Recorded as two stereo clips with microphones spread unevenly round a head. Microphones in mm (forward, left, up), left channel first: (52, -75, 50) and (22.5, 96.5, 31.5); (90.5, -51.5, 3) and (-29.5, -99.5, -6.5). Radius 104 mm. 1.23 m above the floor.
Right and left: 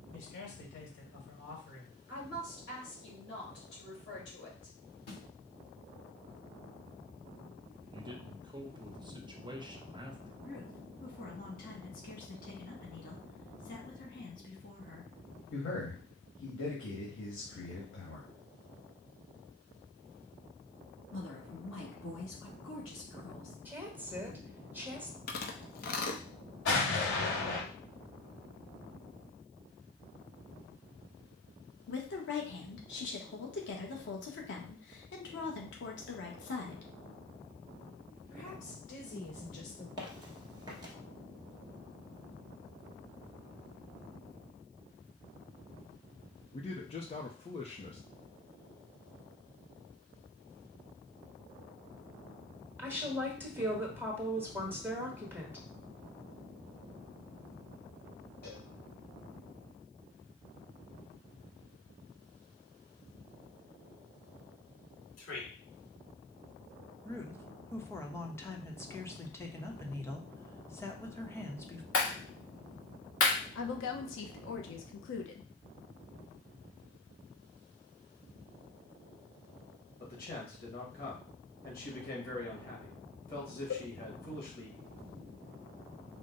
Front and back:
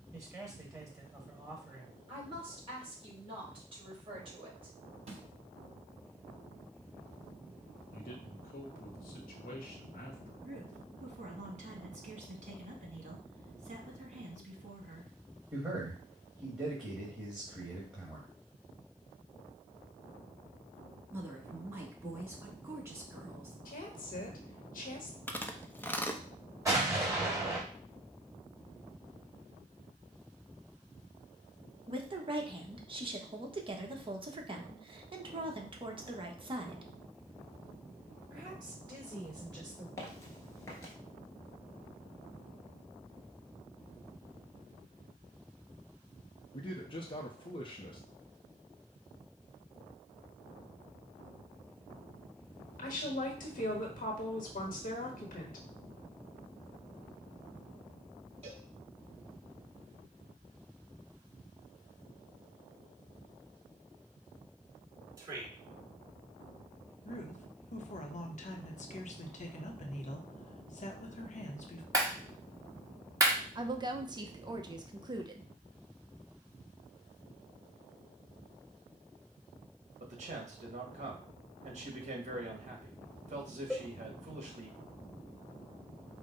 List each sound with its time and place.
0.1 s a man speaking: 95° right, 2 m
2.1 s a woman speaking: 110° right, 3 m
5.1 s a snare drum: 120° right, 3 m
7.9 s a man speaking: 35° left, 1.1 m
10.4 s a woman speaking: 130° right, 2 m
15.5 s a man speaking: 85° right, 1.9 m
21.1 s a woman speaking: 90° right, 2.5 m
23.6 s a woman speaking: 20° left, 1.4 m
25.3 s chewing: 50° right, 0.7 m
26.6 s an explosion: 95° right, 2 m
31.9 s a woman speaking: 110° right, 1.2 m
38.3 s a woman speaking: 100° right, 3.5 m
40.0 s footsteps: 45° left, 1.3 m
46.5 s a man speaking: 25° right, 0.8 m
52.8 s a woman speaking: 20° left, 1.4 m
58.4 s a cowbell: 125° right, 1.9 m
65.2 s a man speaking: 100° right, 3.5 m
67.0 s a woman speaking: 5° right, 1.0 m
71.9 s a clap: 90° right, 1.5 m
73.5 s a woman speaking: 100° right, 0.8 m
80.0 s a man speaking: 125° right, 1.6 m
83.7 s a cowbell: 75° right, 1.3 m